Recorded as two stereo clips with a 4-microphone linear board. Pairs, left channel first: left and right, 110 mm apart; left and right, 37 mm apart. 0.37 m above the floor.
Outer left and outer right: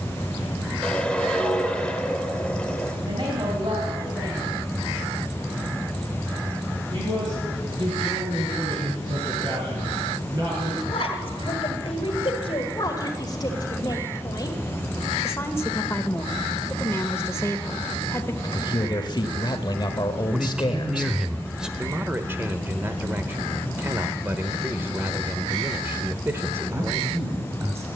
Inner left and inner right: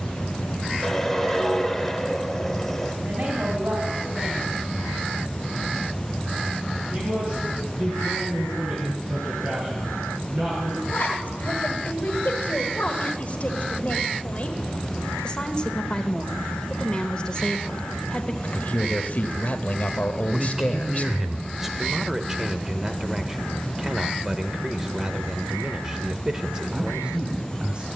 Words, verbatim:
Signified more, but the man was disabled. Had been hear their feet rattling up our old stairs. Near him. A moderate change in that direction cannot but increase rather than diminish the efficiency of the way.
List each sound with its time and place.
0.8 s a whoosh: 5° left (ahead or behind), 1.3 m
3.0 s a woman speaking: 55° right (ahead or behind), 3 m
6.9 s a man speaking: 45° right (ahead or behind), 5.5 m
10.9 s a woman speaking: 50° left (ahead or behind), 1.9 m
12.8 s a woman speaking: 35° left (ahead or behind), 1.6 m
15.2 s a woman speaking: 25° left (ahead or behind), 0.9 m
18.4 s a man speaking: 40° left (ahead or behind), 1.0 m
20.3 s a man speaking: 5° right (ahead or behind), 1.0 m
21.8 s a man speaking: 20° right (ahead or behind), 0.8 m
26.7 s a man speaking: 35° right (ahead or behind), 2 m